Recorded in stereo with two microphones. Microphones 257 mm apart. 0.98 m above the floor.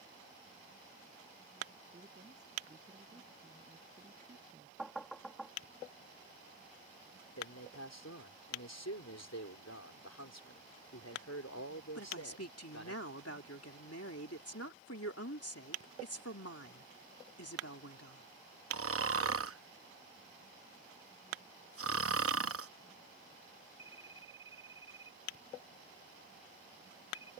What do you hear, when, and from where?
1.9 s a woman speaking: 25° right (ahead or behind); by 4.7 s 30° right (ahead or behind)
4.8 s knocking: centre (ahead or behind)
7.4 s a man speaking: 75° left (ahead or behind)
11.9 s a woman speaking: 65° left (ahead or behind)
18.7 s snoring: 60° right (ahead or behind)
23.8 s a phone ringing: 65° left (ahead or behind)